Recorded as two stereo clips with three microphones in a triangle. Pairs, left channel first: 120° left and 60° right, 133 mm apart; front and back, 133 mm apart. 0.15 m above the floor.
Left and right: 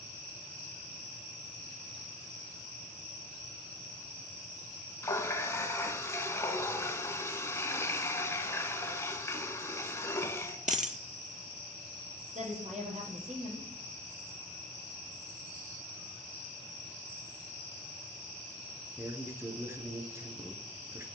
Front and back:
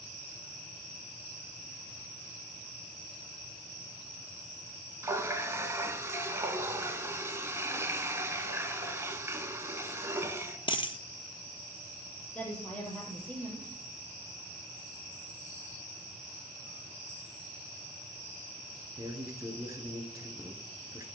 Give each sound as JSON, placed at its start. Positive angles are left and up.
{"t": 5.0, "sound": "a running tap", "azimuth_deg": 150, "distance_m": 0.8}
{"t": 10.7, "sound": "a dropped coin", "azimuth_deg": -50, "distance_m": 0.7}
{"t": 12.3, "sound": "a woman speaking", "azimuth_deg": -80, "distance_m": 3.0}
{"t": 19.0, "sound": "a man speaking", "azimuth_deg": -125, "distance_m": 1.7}